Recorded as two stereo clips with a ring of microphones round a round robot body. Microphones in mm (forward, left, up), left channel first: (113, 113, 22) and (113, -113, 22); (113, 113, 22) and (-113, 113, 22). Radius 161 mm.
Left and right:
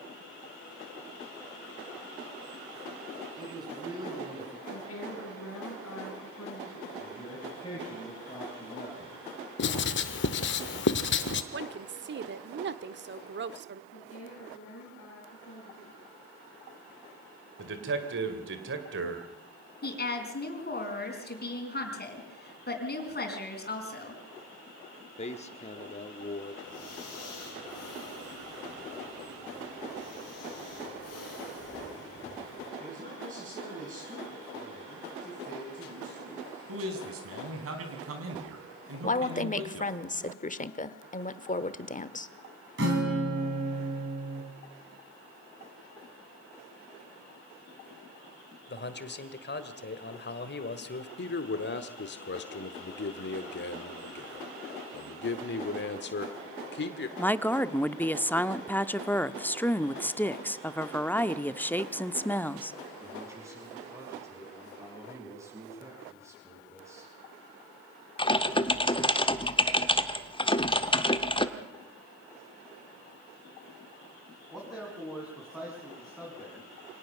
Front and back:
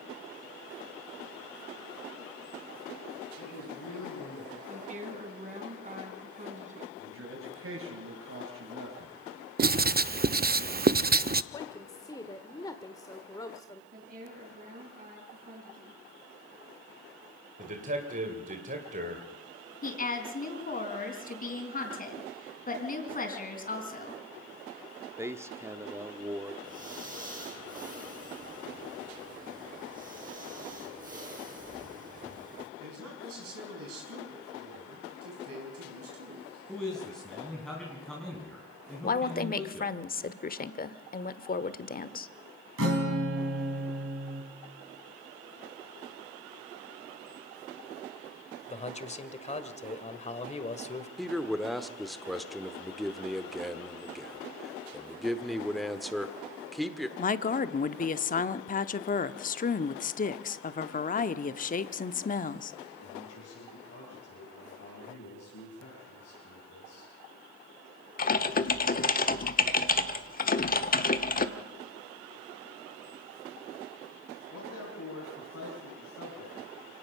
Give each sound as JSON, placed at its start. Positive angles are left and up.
{"t": 3.4, "sound": "a man speaking", "azimuth_deg": -20, "distance_m": 5.5}
{"t": 4.7, "sound": "a woman speaking", "azimuth_deg": 125, "distance_m": 4.0}
{"t": 7.0, "sound": "a man speaking", "azimuth_deg": 165, "distance_m": 7.5}
{"t": 9.6, "sound": "writing", "azimuth_deg": 130, "distance_m": 0.6}
{"t": 11.5, "sound": "a woman speaking", "azimuth_deg": -75, "distance_m": 1.1}
{"t": 13.9, "sound": "a woman speaking", "azimuth_deg": 135, "distance_m": 5.0}
{"t": 17.6, "sound": "a man speaking", "azimuth_deg": -120, "distance_m": 2.5}
{"t": 19.8, "sound": "a woman speaking", "azimuth_deg": 50, "distance_m": 4.5}
{"t": 25.2, "sound": "a man speaking", "azimuth_deg": 110, "distance_m": 1.1}
{"t": 26.6, "sound": "breathing", "azimuth_deg": 130, "distance_m": 5.5}
{"t": 32.8, "sound": "a man speaking", "azimuth_deg": -155, "distance_m": 5.5}
{"t": 36.7, "sound": "a man speaking", "azimuth_deg": -90, "distance_m": 4.0}
{"t": 39.0, "sound": "a woman speaking", "azimuth_deg": 40, "distance_m": 1.3}
{"t": 42.8, "sound": "a guitar", "azimuth_deg": -140, "distance_m": 4.0}
{"t": 48.7, "sound": "a man speaking", "azimuth_deg": 55, "distance_m": 1.9}
{"t": 51.2, "sound": "a man speaking", "azimuth_deg": 90, "distance_m": 1.3}
{"t": 57.2, "sound": "a woman speaking", "azimuth_deg": 15, "distance_m": 0.8}
{"t": 63.0, "sound": "a man speaking", "azimuth_deg": -15, "distance_m": 7.5}
{"t": 68.2, "sound": "typing on a keyboard", "azimuth_deg": 30, "distance_m": 1.2}
{"t": 74.5, "sound": "a man speaking", "azimuth_deg": 0, "distance_m": 5.5}